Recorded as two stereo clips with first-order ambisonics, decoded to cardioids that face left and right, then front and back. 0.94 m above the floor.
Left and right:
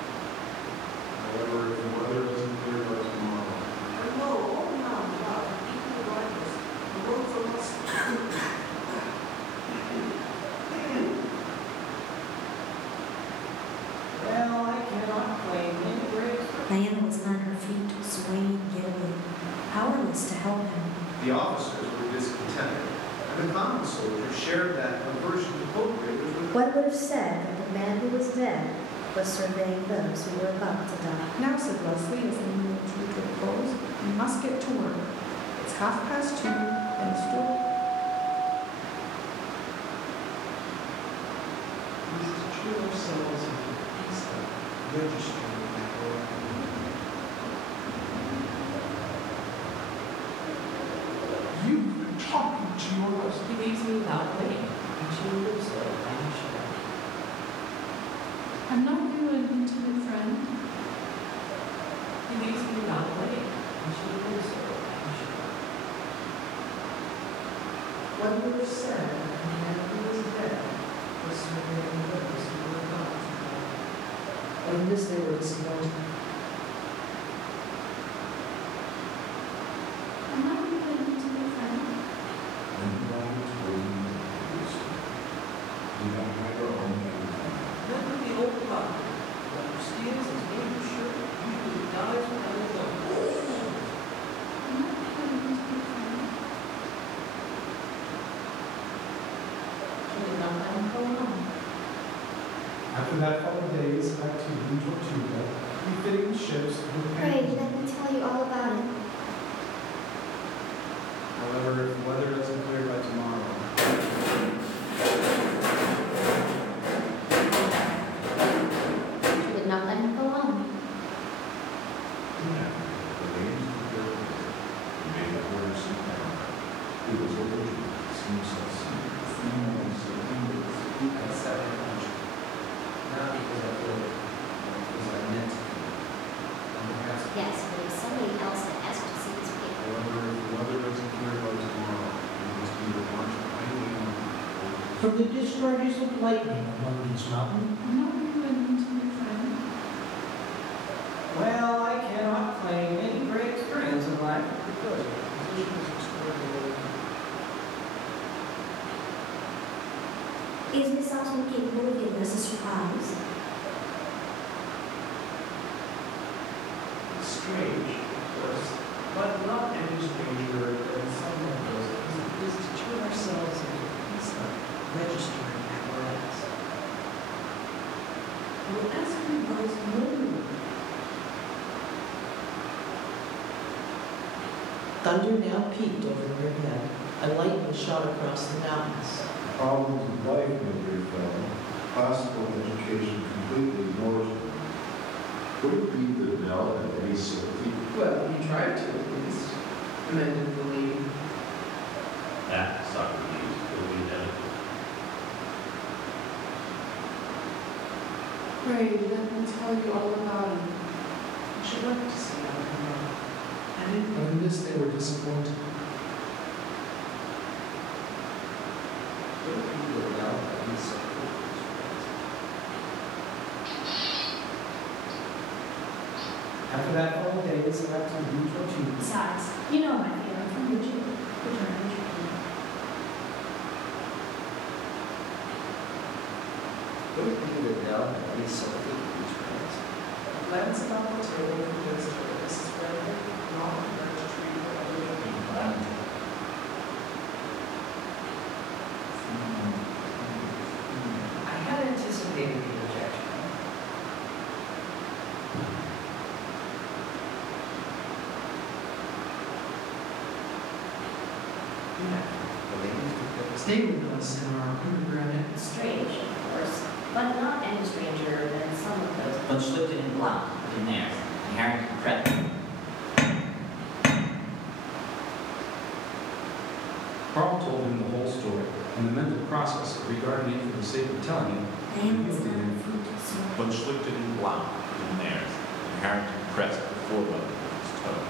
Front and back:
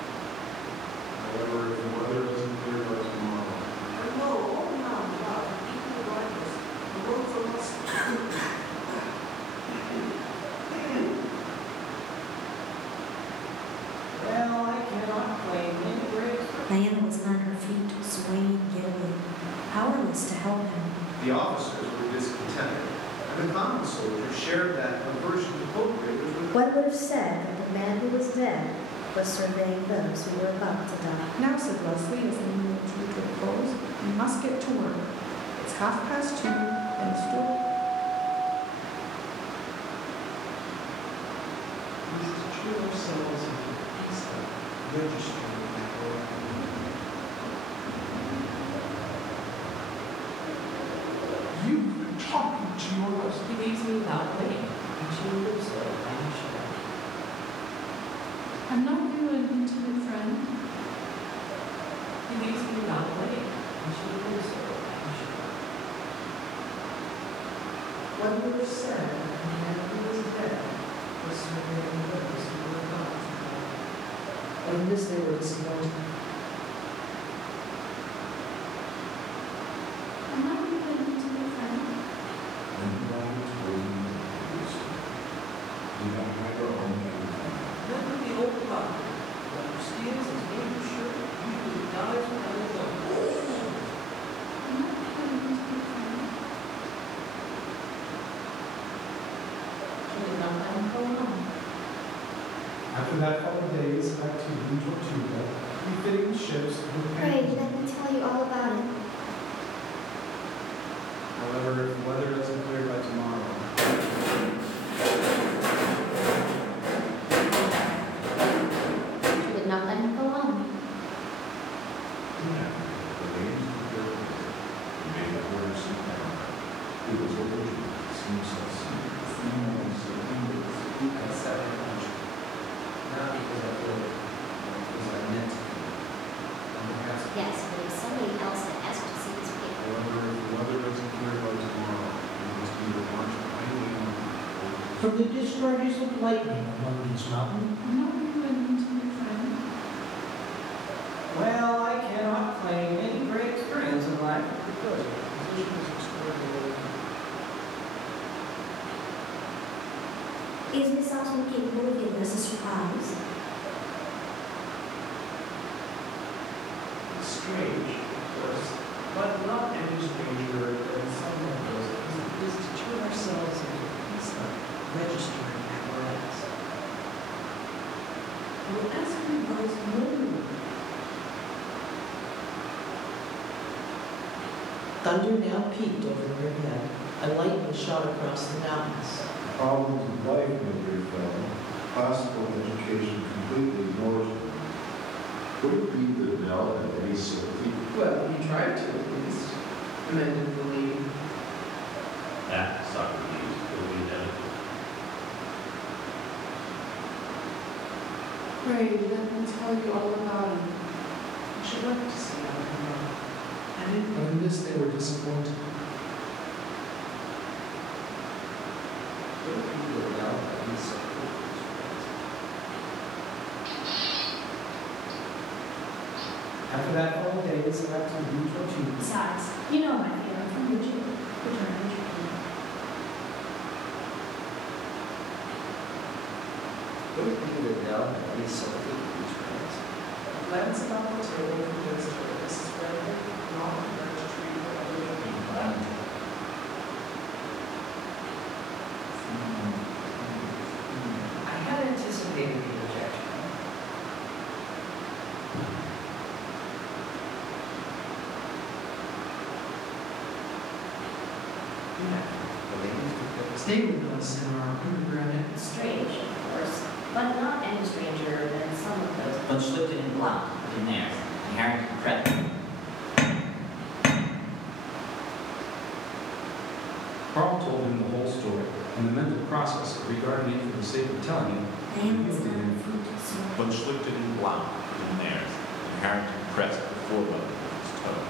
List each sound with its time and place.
1.2 s a man speaking: 40° left, 0.8 m; by 3.9 s 135° left, 1.7 m
4.0 s a woman speaking: 90° right, 0.9 m
7.8 s a cough: 155° right, 1.5 m
14.2 s a man speaking: 120° right, 0.9 m
16.7 s a woman speaking: 140° left, 0.6 m
21.2 s a man speaking: 50° left, 1.1 m
26.5 s a woman speaking: 15° right, 0.6 m
31.4 s a woman speaking: 145° left, 0.5 m
36.4 s a guitar: 160° right, 1.5 m
42.1 s a man speaking: straight ahead, 0.8 m
46.3 s tapping: 10° right, 0.7 m
51.5 s a woman speaking: 70° left, 0.7 m
53.5 s a woman speaking: 60° right, 0.5 m
58.7 s a woman speaking: 100° right, 0.6 m
62.3 s a woman speaking: 135° left, 1.4 m
68.2 s a woman speaking: straight ahead, 1.7 m
74.6 s a man speaking: 50° right, 1.9 m
80.3 s a woman speaking: 80° right, 1.0 m
82.8 s a man speaking: 130° right, 1.3 m
87.7 s a man speaking: 70° left, 1.1 m
93.0 s a zipper: 95° left, 1.0 m
94.6 s a woman speaking: 75° right, 1.2 m
100.1 s a woman speaking: 175° right, 1.2 m
102.9 s a man speaking: 30° right, 1.5 m
107.2 s a woman speaking: 30° left, 0.6 m
111.4 s a man speaking: 100° left, 0.7 m
113.8 s a rattle: 100° left, 1.1 m
119.4 s a woman speaking: 95° left, 0.5 m
122.4 s a man speaking: 145° right, 1.0 m
129.2 s a man speaking: 30° left, 1.4 m
131.1 s a man speaking: 55° right, 1.5 m
137.3 s a woman speaking: 120° left, 0.7 m
139.8 s a man speaking: 175° left, 0.5 m
145.0 s a man speaking: 110° right, 0.8 m
147.8 s a woman speaking: 40° right, 1.9 m
151.3 s a man speaking: 150° left, 1.4 m
154.6 s a man speaking: 155° left, 0.5 m
160.7 s a woman speaking: 35° right, 1.2 m
167.1 s a woman speaking: 130° left, 1.8 m
172.3 s a man speaking: straight behind, 0.6 m
178.7 s a woman speaking: 40° right, 0.6 m
185.0 s a woman speaking: 90° right, 0.7 m
189.4 s a man speaking: 150° right, 1.6 m
195.6 s a man speaking: 175° right, 1.2 m
197.9 s a woman speaking: 150° right, 1.5 m
202.5 s a man speaking: 145° right, 1.0 m
208.7 s a woman speaking: 45° left, 0.9 m
211.6 s a woman speaking: 85° right, 1.0 m
214.2 s a man speaking: 115° left, 0.8 m
219.4 s a man speaking: 140° left, 0.6 m
223.7 s a squeak: 170° right, 0.6 m
226.7 s a man speaking: 45° right, 1.7 m
229.0 s a woman speaking: 15° left, 1.4 m
230.4 s a woman speaking: 170° right, 1.2 m
237.2 s a man speaking: 85° left, 0.6 m
240.3 s a woman speaking: 100° left, 1.0 m
245.2 s a man speaking: 40° right, 1.2 m
249.1 s a man speaking: 80° left, 0.7 m
251.4 s a man speaking: 140° right, 1.3 m
255.5 s a cupboard door: 55° right, 1.8 m
262.0 s a man speaking: 25° left, 0.5 m
263.6 s a woman speaking: 45° right, 2.0 m
265.5 s a woman speaking: 55° left, 0.9 m
269.5 s a man speaking: 10° left, 1.9 m
272.2 s hammering: 45° left, 1.0 m
277.4 s a man speaking: 5° right, 0.7 m
281.9 s a woman speaking: 135° left, 1.4 m
283.6 s a man speaking: 5° left, 0.6 m